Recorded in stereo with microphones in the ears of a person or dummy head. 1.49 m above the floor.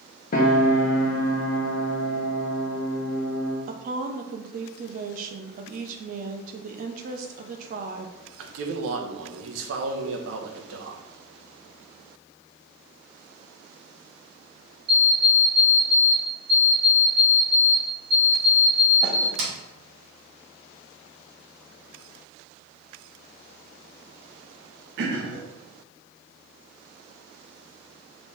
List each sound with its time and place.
0.3 s a piano: 45° left (ahead or behind), 0.9 m
3.7 s a woman speaking: 45° right (ahead or behind), 0.7 m
8.4 s a man speaking: 75° right (ahead or behind), 1.1 m
14.9 s an alarm clock: 35° right (ahead or behind), 1.2 m
19.4 s hammering: 75° right (ahead or behind), 2.5 m
25.0 s throat clearing: 60° right (ahead or behind), 1.1 m